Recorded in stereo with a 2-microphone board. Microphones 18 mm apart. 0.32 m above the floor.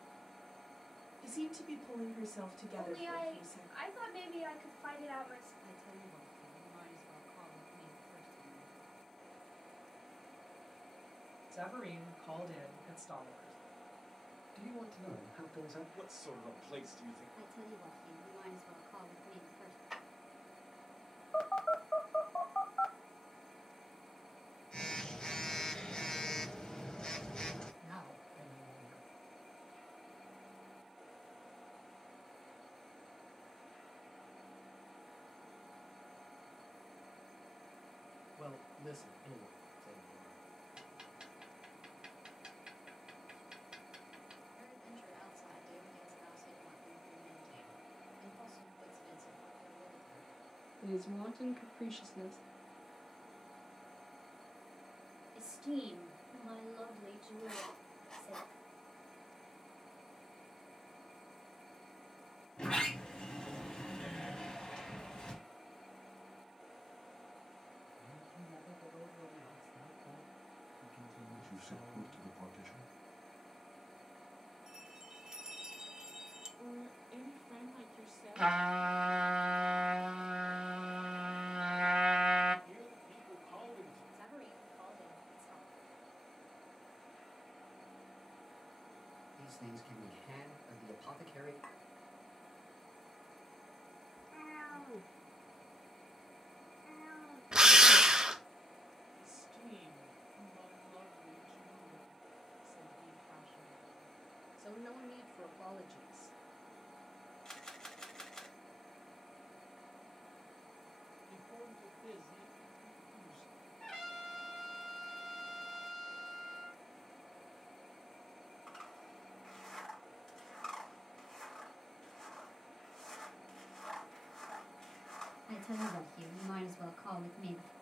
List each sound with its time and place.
1.2 s a woman speaking: 20° right (ahead or behind), 1.4 m; by 3.7 s 35° left (ahead or behind), 1.5 m
2.8 s a woman speaking: 30° left (ahead or behind), 1.8 m
5.6 s a woman speaking: 35° right (ahead or behind), 1.1 m
11.5 s a woman speaking: 20° left (ahead or behind), 1.6 m
14.6 s a man speaking: 45° left (ahead or behind), 1.9 m
15.9 s a man speaking: 15° right (ahead or behind), 0.9 m
17.4 s a woman speaking: 25° right (ahead or behind), 0.9 m
19.9 s a clap: centre (ahead or behind), 1.4 m
21.3 s a phone buzzing: 60° left (ahead or behind), 0.6 m
27.8 s a man speaking: 30° right (ahead or behind), 1.4 m
38.4 s a man speaking: 20° left (ahead or behind), 0.9 m
40.8 s ticking: 45° right (ahead or behind), 1.6 m
44.5 s a woman speaking: 30° left (ahead or behind), 2.0 m
50.8 s a woman speaking: 25° left (ahead or behind), 0.9 m
55.4 s a woman speaking: 35° right (ahead or behind), 1.4 m
57.4 s writing: 40° left (ahead or behind), 0.6 m
62.6 s a sliding door: 55° left (ahead or behind), 0.9 m
68.0 s a man speaking: 20° right (ahead or behind), 1.6 m
71.3 s a man speaking: 10° left (ahead or behind), 1.5 m
74.7 s a bell: 45° right (ahead or behind), 0.7 m
76.6 s a woman speaking: 20° right (ahead or behind), 1.0 m
78.3 s a trumpet: 60° right (ahead or behind), 1.2 m
82.7 s a man speaking: 20° left (ahead or behind), 2.0 m
84.1 s a woman speaking: 35° right (ahead or behind), 1.3 m
89.4 s a man speaking: 5° left (ahead or behind), 1.1 m
91.6 s a clink: 60° left (ahead or behind), 1.1 m
94.2 s a cat meowing: 20° left (ahead or behind), 0.6 m
97.5 s a drill: 40° right (ahead or behind), 0.6 m
99.2 s a woman speaking: 15° right (ahead or behind), 1.1 m
104.6 s a woman speaking: 15° left (ahead or behind), 0.9 m
107.5 s a camera shutter: 40° left (ahead or behind), 0.7 m
111.3 s a man speaking: 45° left (ahead or behind), 1.9 m
113.8 s a trumpet: 40° left (ahead or behind), 1.3 m
118.7 s a zipper: 35° left (ahead or behind), 1.8 m
125.5 s a woman speaking: 40° left (ahead or behind), 1.5 m